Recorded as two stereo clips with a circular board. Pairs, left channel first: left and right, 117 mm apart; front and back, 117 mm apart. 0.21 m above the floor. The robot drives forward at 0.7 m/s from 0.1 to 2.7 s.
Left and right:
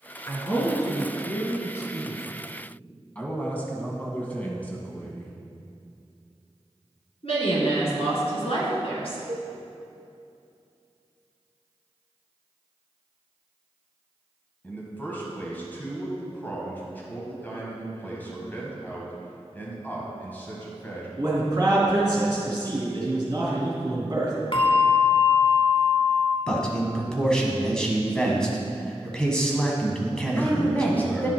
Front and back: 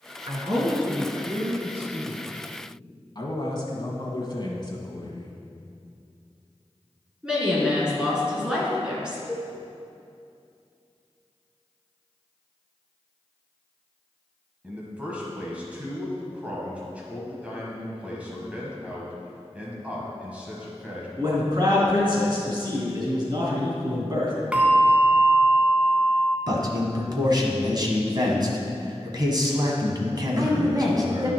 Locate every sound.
0.3 s a man speaking: 140° left, 2.5 m; by 2.2 s 155° left, 3.5 m
3.1 s a man speaking: 20° left, 1.4 m
7.2 s a woman speaking: 100° left, 2.5 m
9.3 s a cowbell: 110° right, 1.3 m
14.6 s a man speaking: 125° left, 1.3 m
21.2 s a man speaking: 140° right, 3 m
24.5 s a bell: 105° left, 0.8 m
26.5 s a man speaking: 170° left, 1.2 m
30.4 s a woman speaking: 155° left, 1.4 m